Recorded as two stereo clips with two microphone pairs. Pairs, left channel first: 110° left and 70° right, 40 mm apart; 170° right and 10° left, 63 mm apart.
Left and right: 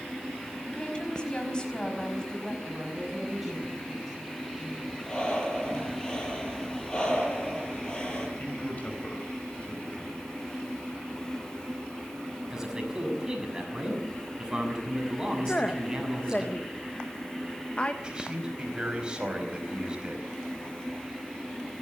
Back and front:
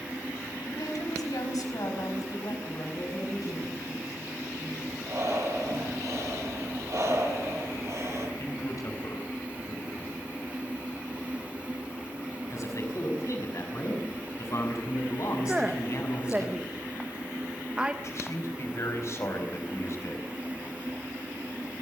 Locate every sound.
0.6 s a woman speaking: 175° right, 5 m
2.6 s a woman speaking: 150° right, 7 m
5.0 s breathing: 45° left, 9.5 m
8.4 s a man speaking: 160° left, 5.5 m
12.5 s a man speaking: 140° right, 7 m
15.4 s a woman speaking: 70° left, 1.1 m
18.0 s a man speaking: 130° right, 4.5 m